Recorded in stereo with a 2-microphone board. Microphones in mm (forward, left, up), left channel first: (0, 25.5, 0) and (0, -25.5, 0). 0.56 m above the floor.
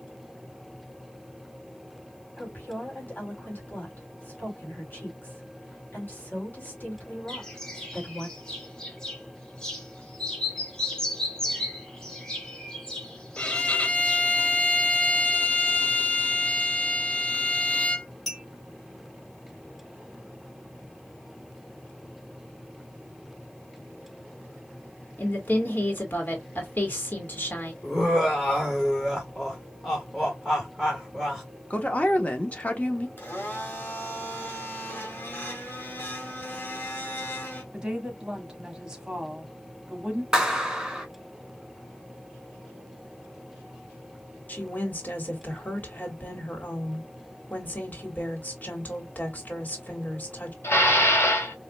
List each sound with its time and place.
2.4 s a woman speaking: 35° left (ahead or behind), 2.5 m
7.3 s a bird: 15° left (ahead or behind), 1.1 m
13.4 s a violin: 20° left (ahead or behind), 0.5 m
18.3 s a clink: centre (ahead or behind), 3 m
25.2 s a woman speaking: 30° left (ahead or behind), 1.5 m
27.8 s laughter: 10° left (ahead or behind), 1.7 m
31.7 s a woman speaking: 25° left (ahead or behind), 1.0 m
33.2 s a blender: 40° left (ahead or behind), 1.8 m
37.7 s a woman speaking: 15° right (ahead or behind), 1.6 m
40.3 s a clap: 10° right (ahead or behind), 1.7 m
44.5 s a woman speaking: 30° left (ahead or behind), 1.6 m
50.6 s dishes clattering: 50° left (ahead or behind), 1.6 m